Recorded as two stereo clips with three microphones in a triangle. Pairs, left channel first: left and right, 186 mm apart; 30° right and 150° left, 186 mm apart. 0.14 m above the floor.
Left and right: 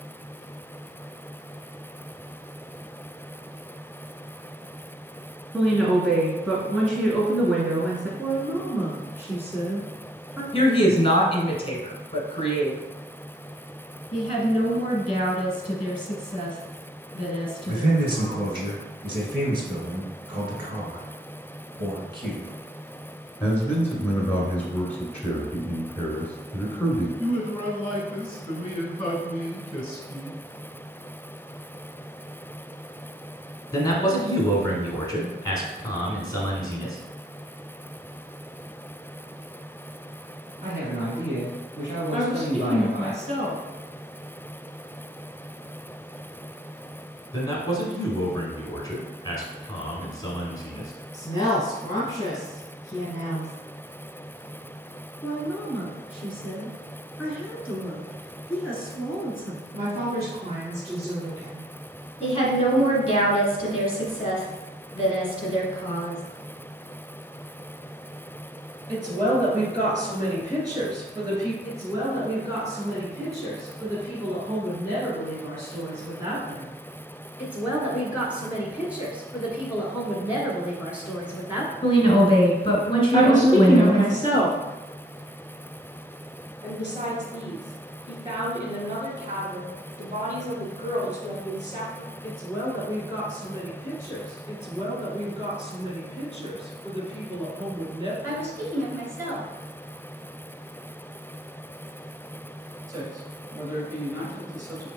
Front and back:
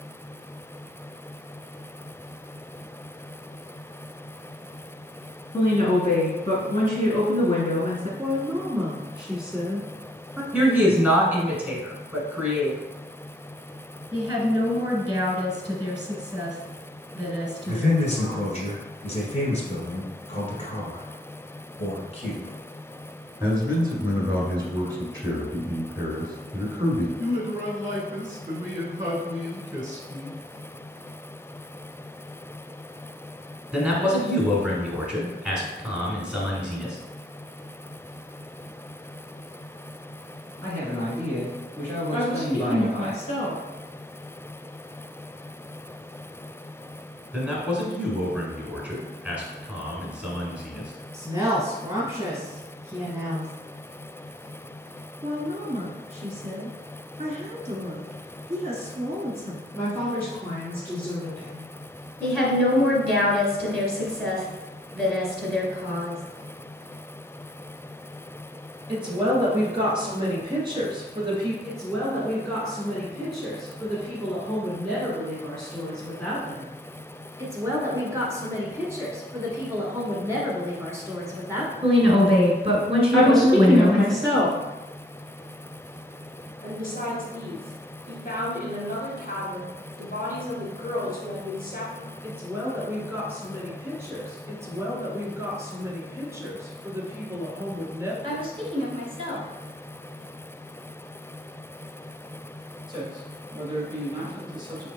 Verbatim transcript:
Helena obeyed, but when she had opened the window and said, "Why, Mama," she said. Here he is not imitator, but creator. He had no more doubt as to their success than as to... Within this enclosure is a famous building called the Cog, or Cube. As Vincent went about his works of charity in Paris, it occurred to him. You would run like this to me and hug me and kiss me. Then that wasn't you over in the orchard? Asked Tom in some uneasiness. I have an idea, which I will I was speaking of myself. Then that wasn't you over in the orchard? Asked Tom in some uneasiness. Smells scrumptious, he announced. "Why, Mama," she said, "I had to look. He has swollen some. My father's clients deserted him." He had no more doubt as to their success than as to their cause. It's well that we've got so many pictures for the people. It's well that we've got so many pictures for the people at home would never believe our stories without them. It's well that we've got so many pictures for the people at home would never believe our stories without them. Helena obeyed, but when she I was speaking of myself. And besides these, he found in another cavern the bodies of the girls who had been sacrificed. It's well that we've got so many pictures. It's well that we've got so many pictures for the people at home would never. I was speaking of myself. Six. Whether it be natural to such a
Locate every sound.
5.5 s a woman speaking: 15° right, 1.7 m
8.2 s a woman speaking: 140° right, 1.0 m
10.5 s a woman speaking: 80° left, 1.2 m
14.1 s a woman speaking: 110° left, 1.4 m
17.6 s a man speaking: 45° right, 1.4 m
23.4 s a man speaking: 160° left, 1.2 m
27.2 s a man speaking: 150° left, 1.6 m
33.7 s a man speaking: 75° left, 1.1 m
40.6 s a man speaking: 105° right, 2.0 m
42.1 s a woman speaking: 60° right, 1.8 m
47.3 s a man speaking: 80° left, 1.1 m
51.1 s a woman speaking: 110° left, 1.6 m
55.2 s a woman speaking: 175° right, 1.6 m
59.7 s a woman speaking: 105° right, 1.7 m
62.2 s a woman speaking: 75° left, 1.1 m
68.9 s a woman speaking: 150° right, 1.9 m
71.6 s a woman speaking: 110° right, 1.6 m
77.4 s a woman speaking: 160° right, 1.2 m
81.8 s a woman speaking: 125° left, 1.2 m
83.1 s a woman speaking: 120° right, 1.9 m
86.6 s a woman speaking: 50° right, 1.9 m
92.2 s a woman speaking: 140° right, 1.5 m
94.5 s a woman speaking: 140° right, 1.5 m
98.2 s a woman speaking: 160° right, 1.7 m
102.9 s a man speaking: 155° right, 1.9 m